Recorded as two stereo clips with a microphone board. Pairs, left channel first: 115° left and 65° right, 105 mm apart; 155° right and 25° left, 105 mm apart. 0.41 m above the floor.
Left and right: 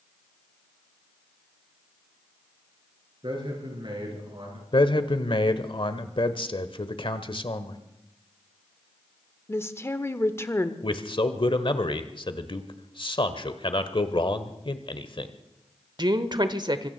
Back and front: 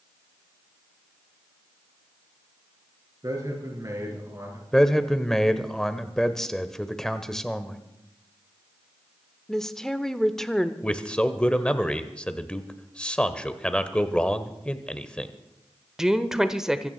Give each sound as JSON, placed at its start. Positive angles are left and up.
{"t": 3.2, "sound": "a man speaking", "azimuth_deg": -30, "distance_m": 6.5}
{"t": 4.7, "sound": "a man speaking", "azimuth_deg": 120, "distance_m": 1.2}
{"t": 9.5, "sound": "a woman speaking", "azimuth_deg": 120, "distance_m": 0.9}
{"t": 10.8, "sound": "a man speaking", "azimuth_deg": 125, "distance_m": 1.2}
{"t": 16.0, "sound": "a woman speaking", "azimuth_deg": -60, "distance_m": 1.0}